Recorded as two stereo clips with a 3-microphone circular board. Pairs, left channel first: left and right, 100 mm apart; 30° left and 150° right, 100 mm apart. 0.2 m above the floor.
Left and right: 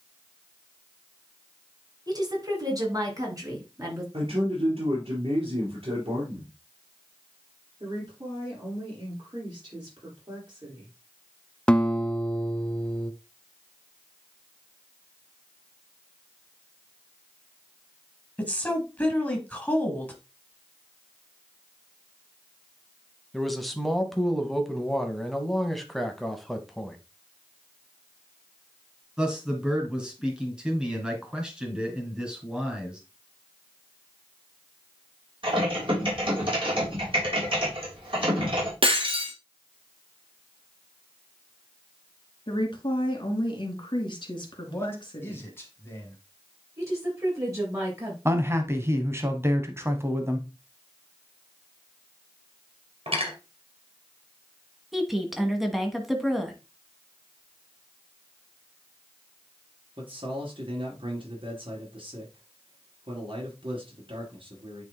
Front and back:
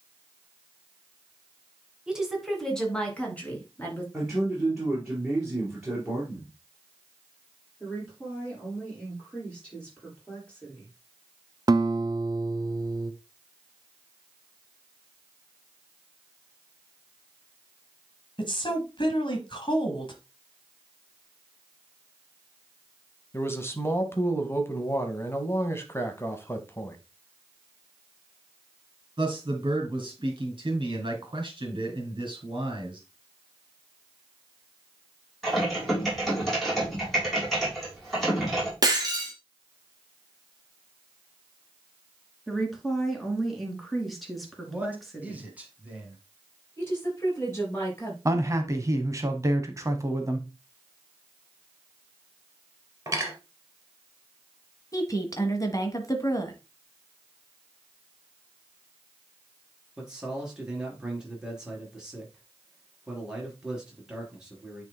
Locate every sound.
2.1 s a woman speaking: 70° right, 1.7 m; by 4.0 s 40° right, 3 m
4.1 s a man speaking: 65° right, 3.5 m
7.8 s a woman speaking: 50° right, 6 m
11.7 s a guitar: 170° left, 0.5 m
18.4 s a woman speaking: 15° left, 1.8 m
23.3 s a man speaking: straight ahead, 1.1 m
29.2 s a man speaking: 170° right, 2.5 m
35.4 s typing on a keyboard: 60° right, 4.5 m
38.8 s breaking glass: 100° right, 1.9 m
42.5 s a woman speaking: 120° left, 2 m
44.7 s a man speaking: 145° left, 1.9 m
46.8 s a woman speaking: 35° right, 4.5 m
48.2 s a man speaking: 130° right, 1.2 m
53.1 s cutlery clinking: 90° right, 2.5 m
54.9 s a woman speaking: 5° right, 1.3 m
60.0 s a man speaking: 70° right, 3 m